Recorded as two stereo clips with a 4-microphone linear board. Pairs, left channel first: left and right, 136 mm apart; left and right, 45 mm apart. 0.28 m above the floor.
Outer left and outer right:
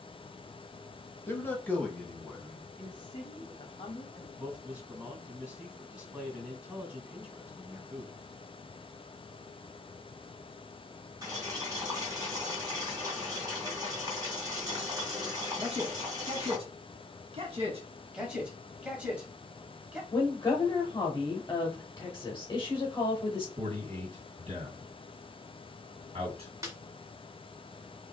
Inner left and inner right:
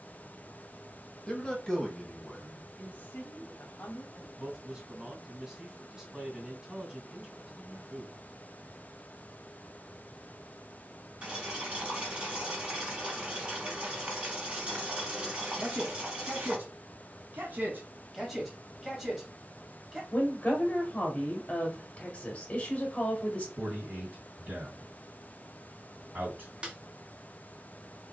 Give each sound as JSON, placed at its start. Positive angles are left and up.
{"t": 1.3, "sound": "a man speaking", "side_deg": 20, "distance_m": 1.1}
{"t": 2.8, "sound": "a woman speaking", "side_deg": 40, "distance_m": 2.0}
{"t": 4.4, "sound": "a man speaking", "side_deg": -10, "distance_m": 2.0}
{"t": 11.2, "sound": "boiling", "side_deg": -25, "distance_m": 2.5}
{"t": 15.6, "sound": "a man speaking", "side_deg": -45, "distance_m": 2.0}
{"t": 18.1, "sound": "a man speaking", "side_deg": -5, "distance_m": 1.8}
{"t": 20.1, "sound": "a woman speaking", "side_deg": 25, "distance_m": 1.3}
{"t": 23.6, "sound": "a man speaking", "side_deg": -45, "distance_m": 3.0}
{"t": 26.6, "sound": "a snare drum", "side_deg": -25, "distance_m": 1.2}